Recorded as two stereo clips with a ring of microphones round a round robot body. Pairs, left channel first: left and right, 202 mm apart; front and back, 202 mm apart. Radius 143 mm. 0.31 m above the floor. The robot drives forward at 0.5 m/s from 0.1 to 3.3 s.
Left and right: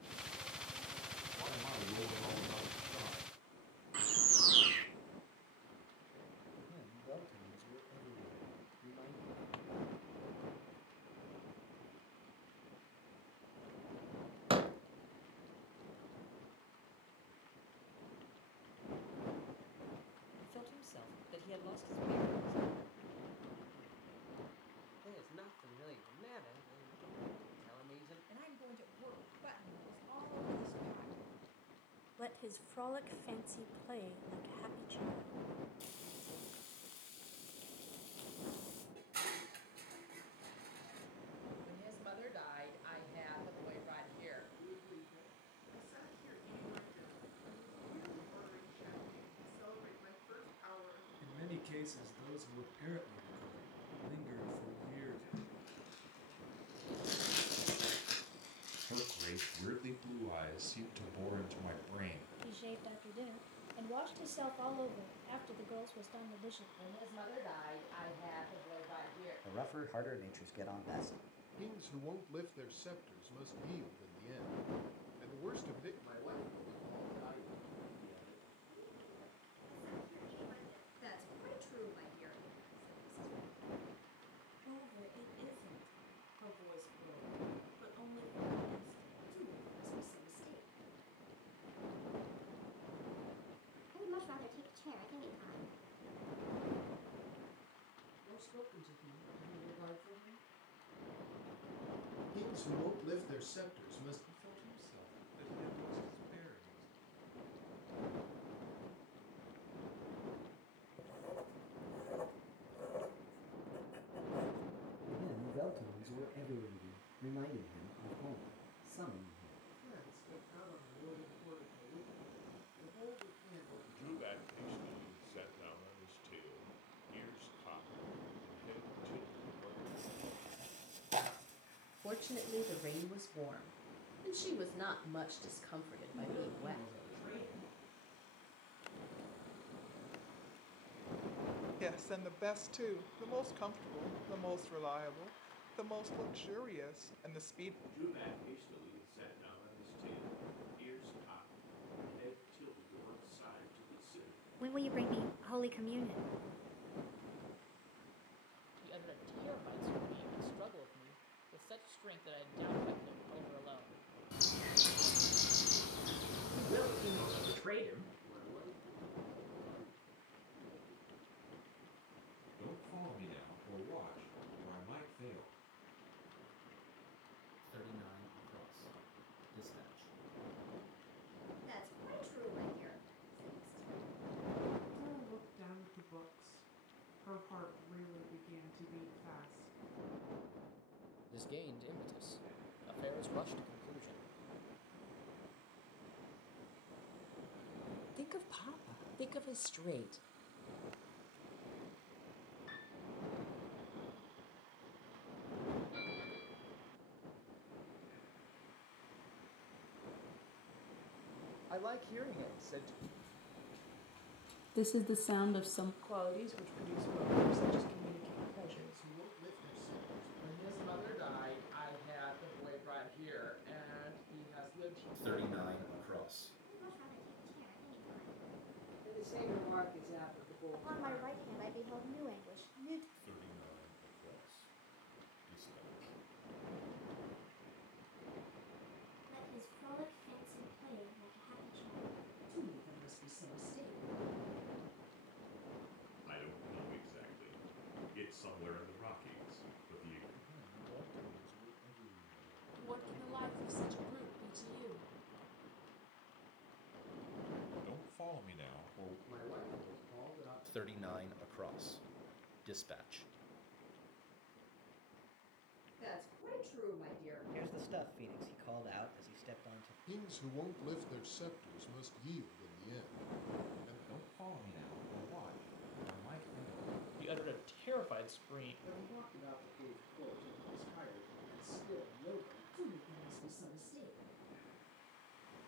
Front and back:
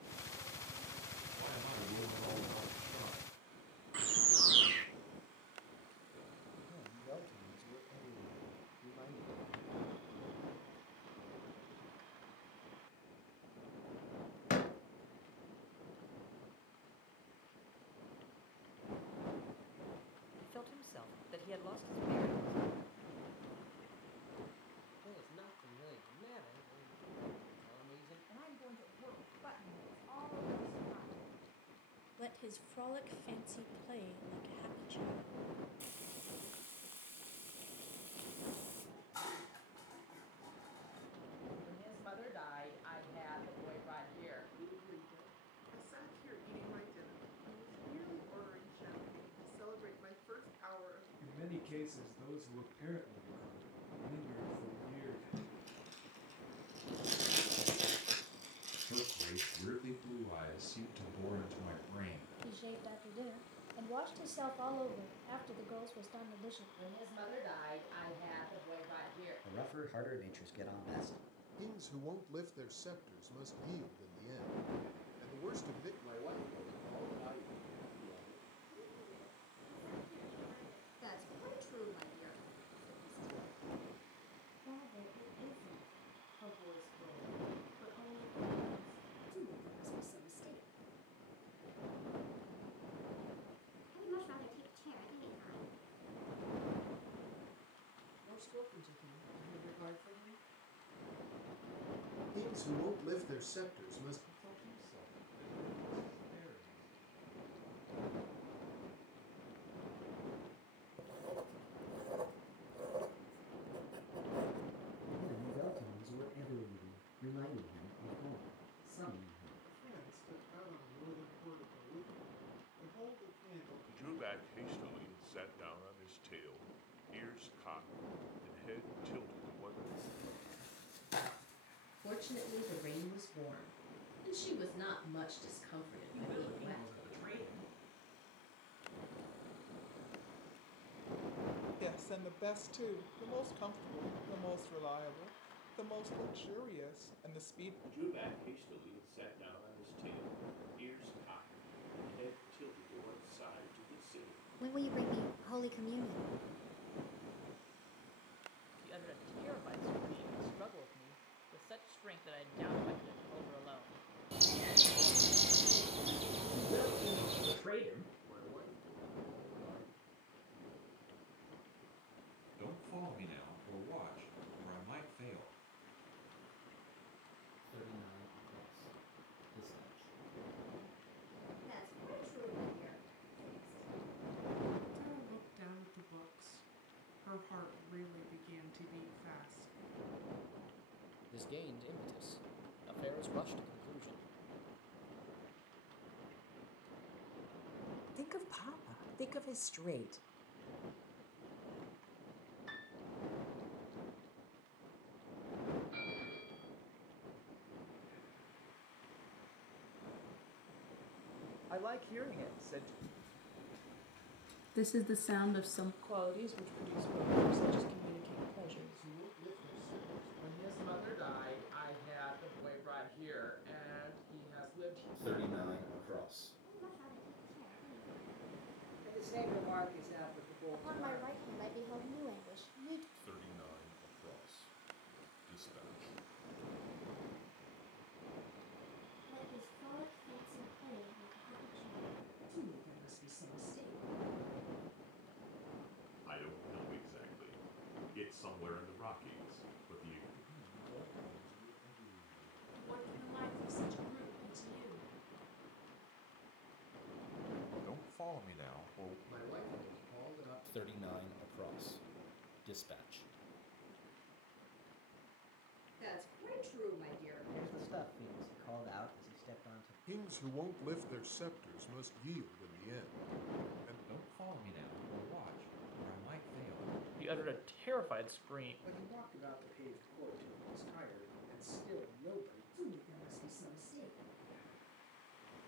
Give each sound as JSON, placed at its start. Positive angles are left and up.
{"t": 1.4, "sound": "a man speaking", "azimuth_deg": -175, "distance_m": 2.5}
{"t": 3.9, "sound": "a bird", "azimuth_deg": -130, "distance_m": 0.6}
{"t": 6.6, "sound": "a man speaking", "azimuth_deg": 55, "distance_m": 1.9}
{"t": 9.5, "sound": "a drawer", "azimuth_deg": 25, "distance_m": 0.6}
{"t": 14.5, "sound": "a door slam", "azimuth_deg": -40, "distance_m": 1.0}
{"t": 20.4, "sound": "a man speaking", "azimuth_deg": 75, "distance_m": 1.3}
{"t": 25.0, "sound": "a man speaking", "azimuth_deg": 10, "distance_m": 1.6}
{"t": 28.3, "sound": "a woman speaking", "azimuth_deg": -75, "distance_m": 1.3}
{"t": 32.2, "sound": "a woman speaking", "azimuth_deg": 15, "distance_m": 1.1}
{"t": 35.8, "sound": "frying", "azimuth_deg": 100, "distance_m": 2.5}
{"t": 39.0, "sound": "dishes clattering", "azimuth_deg": -75, "distance_m": 0.9}
{"t": 41.6, "sound": "a woman speaking", "azimuth_deg": -80, "distance_m": 1.4}
{"t": 44.5, "sound": "a woman speaking", "azimuth_deg": 100, "distance_m": 5.0}
{"t": 51.2, "sound": "a man speaking", "azimuth_deg": -95, "distance_m": 2.0}
{"t": 55.3, "sound": "tape being pulled", "azimuth_deg": 130, "distance_m": 3.5}
{"t": 58.9, "sound": "a man speaking", "azimuth_deg": -55, "distance_m": 2.0}
{"t": 62.4, "sound": "a woman speaking", "azimuth_deg": -125, "distance_m": 1.1}
{"t": 66.8, "sound": "a woman speaking", "azimuth_deg": 175, "distance_m": 2.0}
{"t": 69.4, "sound": "a man speaking", "azimuth_deg": 15, "distance_m": 2.0}
{"t": 71.6, "sound": "a man speaking", "azimuth_deg": -160, "distance_m": 0.9}
{"t": 76.0, "sound": "a man speaking", "azimuth_deg": 125, "distance_m": 6.0}
{"t": 78.7, "sound": "a woman speaking", "azimuth_deg": -100, "distance_m": 4.5}
{"t": 81.0, "sound": "a woman speaking", "azimuth_deg": 70, "distance_m": 3.5}
{"t": 84.7, "sound": "a woman speaking", "azimuth_deg": -85, "distance_m": 3.0}
{"t": 89.3, "sound": "a woman speaking", "azimuth_deg": 100, "distance_m": 5.5}
{"t": 93.9, "sound": "a woman speaking", "azimuth_deg": -20, "distance_m": 3.5}
{"t": 98.2, "sound": "a woman speaking", "azimuth_deg": 145, "distance_m": 6.0}
{"t": 102.3, "sound": "a man speaking", "azimuth_deg": 105, "distance_m": 5.0}
{"t": 104.3, "sound": "a man speaking", "azimuth_deg": -105, "distance_m": 2.5}
{"t": 111.0, "sound": "writing", "azimuth_deg": 155, "distance_m": 1.0}
{"t": 115.1, "sound": "a man speaking", "azimuth_deg": -40, "distance_m": 3.0}
{"t": 119.6, "sound": "a man speaking", "azimuth_deg": 135, "distance_m": 5.5}
{"t": 123.9, "sound": "a man speaking", "azimuth_deg": 100, "distance_m": 1.5}
{"t": 129.9, "sound": "tearing paper", "azimuth_deg": -45, "distance_m": 1.3}
{"t": 132.0, "sound": "a woman speaking", "azimuth_deg": -15, "distance_m": 1.9}
{"t": 136.1, "sound": "a woman speaking", "azimuth_deg": 160, "distance_m": 3.5}
{"t": 141.8, "sound": "a woman speaking", "azimuth_deg": -10, "distance_m": 0.9}
{"t": 147.8, "sound": "a man speaking", "azimuth_deg": 130, "distance_m": 6.0}
{"t": 154.6, "sound": "a woman speaking", "azimuth_deg": -25, "distance_m": 0.8}
{"t": 158.8, "sound": "a man speaking", "azimuth_deg": -100, "distance_m": 0.9}
{"t": 164.3, "sound": "a bird", "azimuth_deg": 120, "distance_m": 1.8}
{"t": 166.6, "sound": "a woman speaking", "azimuth_deg": -85, "distance_m": 3.5}
{"t": 168.2, "sound": "a man speaking", "azimuth_deg": 105, "distance_m": 5.0}
{"t": 172.6, "sound": "a man speaking", "azimuth_deg": 150, "distance_m": 4.0}
{"t": 177.6, "sound": "a man speaking", "azimuth_deg": -115, "distance_m": 3.5}
{"t": 181.7, "sound": "a woman speaking", "azimuth_deg": -95, "distance_m": 3.5}
{"t": 184.9, "sound": "a woman speaking", "azimuth_deg": 170, "distance_m": 2.0}
{"t": 191.3, "sound": "a man speaking", "azimuth_deg": 45, "distance_m": 1.0}
{"t": 198.2, "sound": "a woman speaking", "azimuth_deg": 55, "distance_m": 0.9}
{"t": 202.7, "sound": "a piano", "azimuth_deg": 90, "distance_m": 7.0}
{"t": 205.9, "sound": "a bell", "azimuth_deg": -165, "distance_m": 4.0}
{"t": 211.7, "sound": "a woman speaking", "azimuth_deg": -125, "distance_m": 0.9}
{"t": 213.0, "sound": "typing on a keyboard", "azimuth_deg": 25, "distance_m": 1.1}
{"t": 216.0, "sound": "a woman speaking", "azimuth_deg": 180, "distance_m": 1.6}
{"t": 218.7, "sound": "a man speaking", "azimuth_deg": -110, "distance_m": 4.0}
{"t": 220.4, "sound": "a woman speaking", "azimuth_deg": -140, "distance_m": 4.0}
{"t": 225.2, "sound": "a man speaking", "azimuth_deg": -105, "distance_m": 5.0}
{"t": 226.6, "sound": "a woman speaking", "azimuth_deg": -80, "distance_m": 4.0}
{"t": 229.1, "sound": "a man speaking", "azimuth_deg": 155, "distance_m": 7.0}
{"t": 230.7, "sound": "a woman speaking", "azimuth_deg": -145, "distance_m": 1.3}
{"t": 233.2, "sound": "a man speaking", "azimuth_deg": 95, "distance_m": 1.7}
{"t": 239.3, "sound": "a woman speaking", "azimuth_deg": -105, "distance_m": 3.0}
{"t": 242.5, "sound": "a woman speaking", "azimuth_deg": -130, "distance_m": 2.0}
{"t": 246.3, "sound": "a man speaking", "azimuth_deg": 75, "distance_m": 3.0}
{"t": 250.3, "sound": "a man speaking", "azimuth_deg": -50, "distance_m": 1.9}
{"t": 252.8, "sound": "a woman speaking", "azimuth_deg": -25, "distance_m": 2.5}
{"t": 257.8, "sound": "a man speaking", "azimuth_deg": 65, "distance_m": 1.5}
{"t": 259.3, "sound": "a man speaking", "azimuth_deg": -175, "distance_m": 3.5}
{"t": 260.6, "sound": "a man speaking", "azimuth_deg": -10, "distance_m": 0.9}
{"t": 266.0, "sound": "a woman speaking", "azimuth_deg": 150, "distance_m": 5.5}
{"t": 267.5, "sound": "a man speaking", "azimuth_deg": -65, "distance_m": 1.3}
{"t": 270.1, "sound": "a man speaking", "azimuth_deg": 115, "distance_m": 0.9}
{"t": 274.1, "sound": "a man speaking", "azimuth_deg": 170, "distance_m": 1.3}
{"t": 277.2, "sound": "a man speaking", "azimuth_deg": 105, "distance_m": 1.1}
{"t": 278.8, "sound": "a man speaking", "azimuth_deg": 155, "distance_m": 6.5}
{"t": 282.7, "sound": "a woman speaking", "azimuth_deg": -135, "distance_m": 3.0}